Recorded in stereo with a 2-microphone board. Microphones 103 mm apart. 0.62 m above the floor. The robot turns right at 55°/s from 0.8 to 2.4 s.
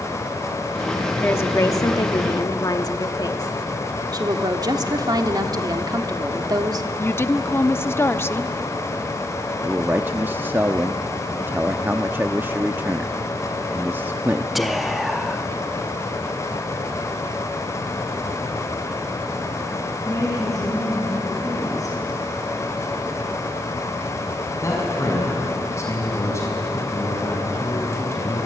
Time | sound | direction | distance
1.2 | a woman speaking | 35° left | 1.2 m
4.1 | a woman speaking | 40° right (ahead or behind) | 1.5 m
7.0 | a woman speaking | 25° left (ahead or behind) | 0.9 m
9.6 | a man speaking | 20° right (ahead or behind) | 0.7 m
14.6 | whispering | centre (ahead or behind) | 0.6 m
20.1 | a woman speaking | 35° left (ahead or behind) | 8 m
24.6 | a man speaking | 30° left (ahead or behind) | 5.5 m